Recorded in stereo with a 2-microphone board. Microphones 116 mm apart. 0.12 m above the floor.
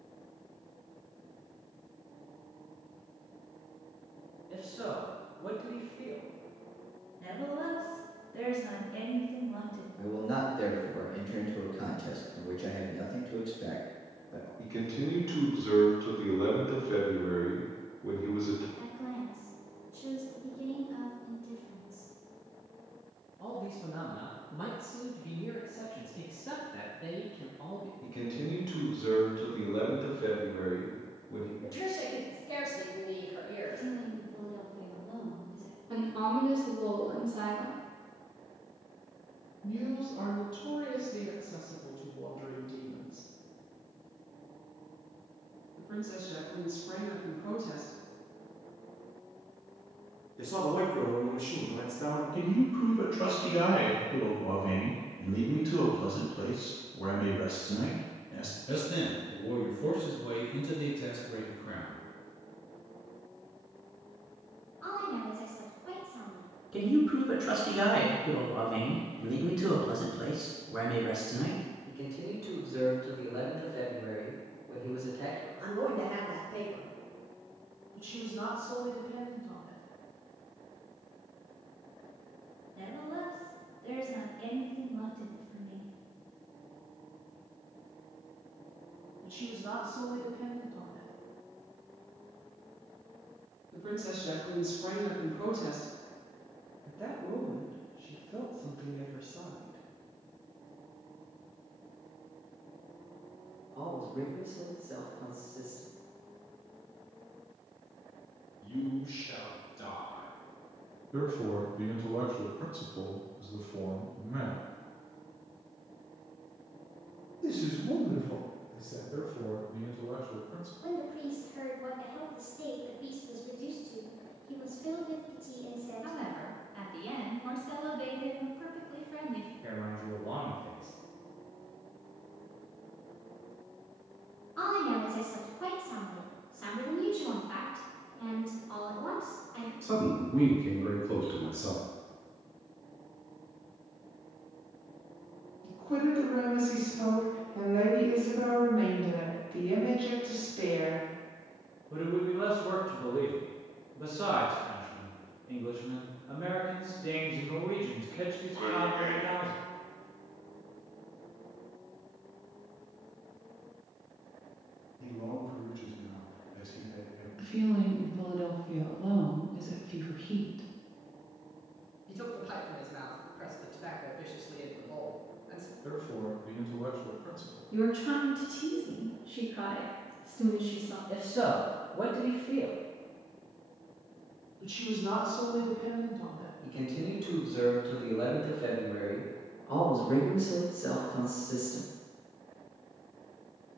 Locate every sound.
4.5 s a man speaking: 5° right (ahead or behind), 1.2 m
7.2 s a woman speaking: 5° right (ahead or behind), 1.3 m
10.0 s a man speaking: 5° left (ahead or behind), 1.3 m
14.6 s a man speaking: 30° right (ahead or behind), 1.1 m
18.8 s a woman speaking: 20° right (ahead or behind), 1.4 m
23.4 s a man speaking: 15° left (ahead or behind), 1.7 m
28.0 s a man speaking: 35° left (ahead or behind), 1.4 m
31.6 s a woman speaking: 25° left (ahead or behind), 1.5 m
33.6 s a woman speaking: 35° right (ahead or behind), 1.6 m
35.9 s a woman speaking: 40° right (ahead or behind), 1.5 m
39.6 s a woman speaking: 35° left (ahead or behind), 1.9 m
45.8 s a woman speaking: 20° right (ahead or behind), 1.7 m
50.4 s a man speaking: 35° left (ahead or behind), 1.6 m
52.3 s a man speaking: 25° left (ahead or behind), 1.2 m
58.7 s a man speaking: 40° left (ahead or behind), 1.4 m
64.8 s a woman speaking: 15° left (ahead or behind), 1.5 m
66.7 s a man speaking: 5° right (ahead or behind), 1.4 m
71.9 s a man speaking: 30° right (ahead or behind), 1.4 m
75.6 s a woman speaking: 20° right (ahead or behind), 1.3 m
77.9 s a woman speaking: 20° right (ahead or behind), 1.7 m
82.8 s a woman speaking: 35° right (ahead or behind), 1.9 m
89.2 s a woman speaking: 15° right (ahead or behind), 1.5 m
93.7 s a woman speaking: 40° right (ahead or behind), 1.7 m
96.8 s a woman speaking: 10° right (ahead or behind), 1.5 m
103.7 s a man speaking: 15° right (ahead or behind), 1.1 m
108.6 s a man speaking: 25° left (ahead or behind), 1.7 m
111.1 s a man speaking: 15° right (ahead or behind), 1.6 m
117.4 s a man speaking: 35° left (ahead or behind), 1.6 m
119.1 s a man speaking: 25° right (ahead or behind), 1.9 m
120.8 s a woman speaking: 15° right (ahead or behind), 1.6 m
126.0 s a woman speaking: 5° left (ahead or behind), 1.1 m
129.6 s a man speaking: 20° right (ahead or behind), 1.5 m
134.6 s a woman speaking: 10° left (ahead or behind), 1.3 m
139.8 s a man speaking: 20° right (ahead or behind), 1.3 m
145.6 s a woman speaking: 45° right (ahead or behind), 1.5 m
151.9 s a man speaking: 25° right (ahead or behind), 1.3 m
158.5 s a man speaking: 25° left (ahead or behind), 1.4 m
165.0 s a man speaking: 35° left (ahead or behind), 1.4 m
167.4 s a woman speaking: centre (ahead or behind), 1.1 m
172.1 s a man speaking: centre (ahead or behind), 1.2 m
175.8 s a man speaking: centre (ahead or behind), 1.5 m
177.7 s a woman speaking: 10° right (ahead or behind), 1.6 m
181.1 s a man speaking: 15° right (ahead or behind), 1.3 m
184.6 s a woman speaking: 35° right (ahead or behind), 1.7 m
186.6 s a man speaking: 45° right (ahead or behind), 1.9 m
189.7 s a man speaking: 20° left (ahead or behind), 1.3 m